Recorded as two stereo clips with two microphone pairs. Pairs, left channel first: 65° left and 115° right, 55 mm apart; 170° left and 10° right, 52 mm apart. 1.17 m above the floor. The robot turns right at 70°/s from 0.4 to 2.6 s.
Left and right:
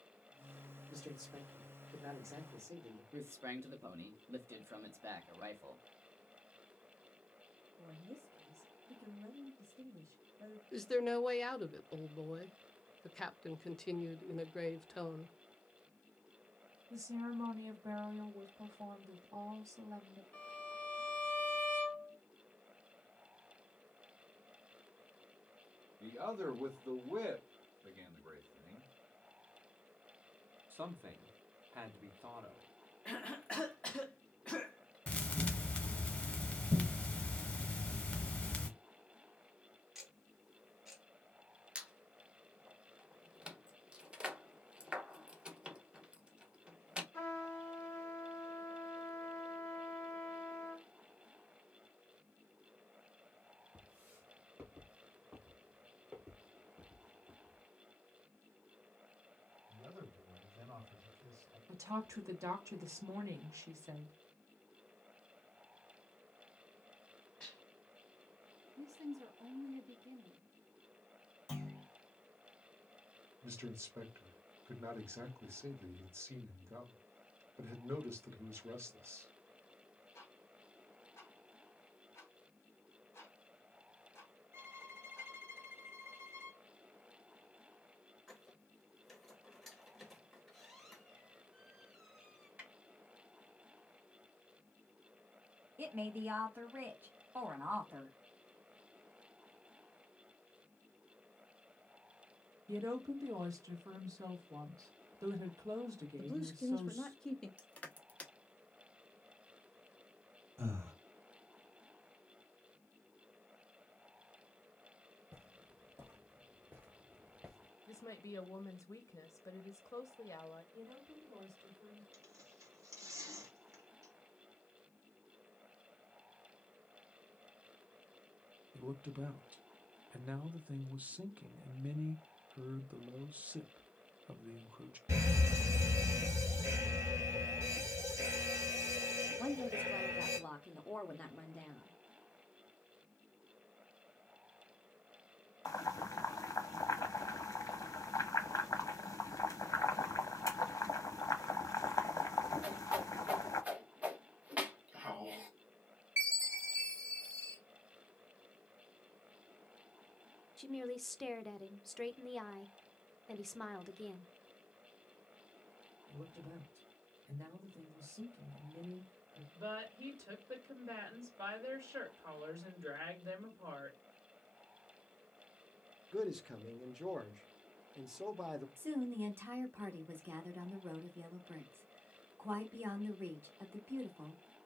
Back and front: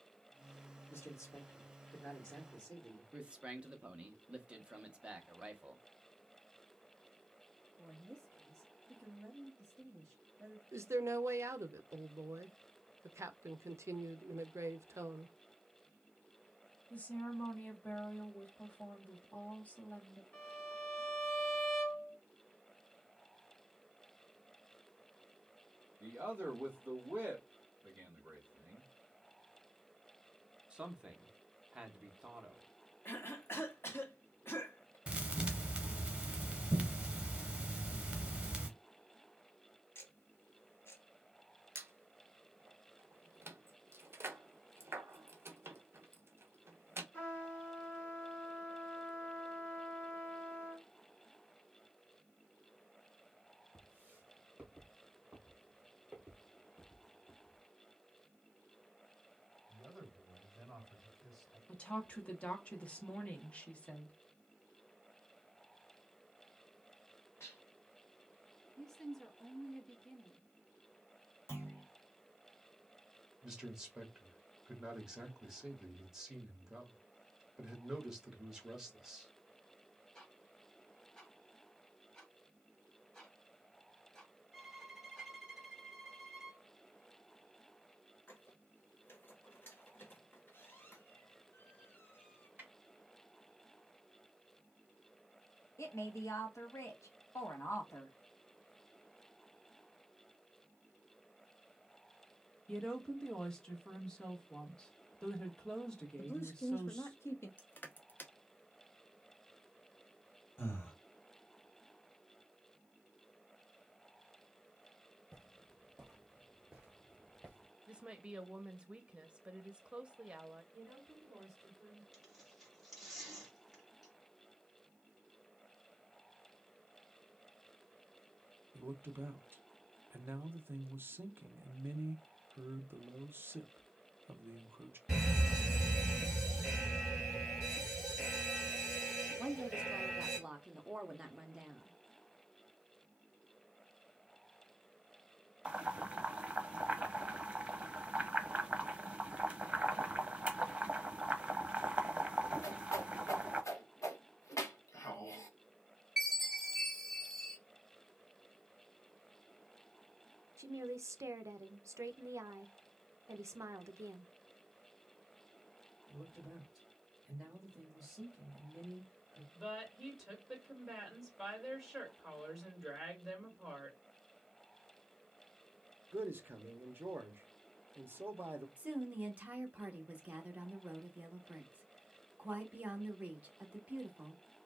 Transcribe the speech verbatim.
Mister Spank did not exactly save you. Ruth sprang to the pony, lifted from its back a rifle. Well, in this case, you can readily distinguish whether... Is there no way out of it, old boy? The captain continued in a grave tone. The ceremony of burial was performed with all solemnity. The other with the whip, began the grave thing. Something had to be thought of. I talked with the doctor this morning, she said. These things are only a beginning. Mister Inspector could not exactly say that he had seen him go, but had noticed that he was restless. It made the author rich, for an author. He had opened the oyster for himself once, though it had closed again. The Blueskins so were not keeping... Uh. This might be a woman's weakness, but it is closely allied. He had opened the oyster for himself. He looked about, and now the thing was sinking, and many heard the low sip of the encroaching. One day the swallow got blocked, and the oar would not run down. She merely stared at him straight in the eye, and he smiled again. He looked about, and now the thing was sinking, and many... But he took the combatants by their shirt collars and dragged them apart. Good is coming, and George, and so by the... Soon the entire party was gathered on the road of yellow bricks, quite beyond the reach of the beautiful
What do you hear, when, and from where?
0.9 s a man speaking: 145° left, 1.8 m; by 3.0 s 95° right, 1.8 m
3.1 s a man speaking: 80° right, 0.9 m
7.8 s a woman speaking: 90° right, 1.2 m
10.7 s a woman speaking: 20° right, 0.5 m
16.9 s a woman speaking: 130° right, 1.0 m
20.3 s a violin: 120° left, 1.4 m
26.0 s a man speaking: 60° right, 1.7 m
30.7 s a man speaking: 75° right, 0.9 m
33.0 s a cough: 135° left, 1.4 m
35.1 s a thud: 30° left, 1.1 m
40.0 s ticking: 160° left, 1.2 m
41.8 s a squeak: 45° right, 0.6 m
47.1 s a trumpet: 125° left, 2 m
53.7 s footsteps: 65° right, 2.5 m; by 57.6 s 130° left, 1.2 m
59.7 s a man speaking: 95° right, 2.5 m
61.7 s a woman speaking: 125° right, 1.0 m
67.4 s dishes clattering: 130° left, 2 m
68.8 s a woman speaking: 105° right, 1.1 m
71.5 s a clunk: 135° left, 2 m
73.4 s a man speaking: 85° right, 1.5 m
80.2 s ticking: 100° left, 1.6 m
84.5 s a violin: 90° right, 1.1 m
88.3 s a squeak: 150° left, 1.2 m
92.6 s a snare drum: 60° right, 2.5 m
95.8 s a woman speaking: 170° right, 1.3 m
102.7 s a woman speaking: 115° right, 1.2 m
106.2 s a woman speaking: 140° left, 1.0 m
107.6 s crushing: 125° left, 0.8 m
110.6 s breathing: 150° right, 1.3 m
115.3 s footsteps: 110° right, 2.0 m; by 117.7 s 35° right, 1.4 m
117.9 s a woman speaking: 65° left, 0.7 m
120.7 s a woman speaking: 90° right, 2 m
122.1 s tearing paper: 95° right, 1.5 m
128.7 s a man speaking: 55° right, 0.5 m
135.1 s a fire alarm: 90° right, 2.5 m
139.4 s a woman speaking: 50° left, 0.6 m
145.7 s boiling: 60° left, 0.8 m
152.6 s a whoosh: 175° left, 1.0 m
156.2 s a chime: 95° right, 2.5 m
160.6 s a woman speaking: 25° right, 0.5 m
166.1 s a man speaking: 90° right, 1.4 m
169.5 s a woman speaking: 90° right, 2 m
176.1 s a man speaking: 40° right, 0.7 m
178.8 s a woman speaking: 70° right, 1.1 m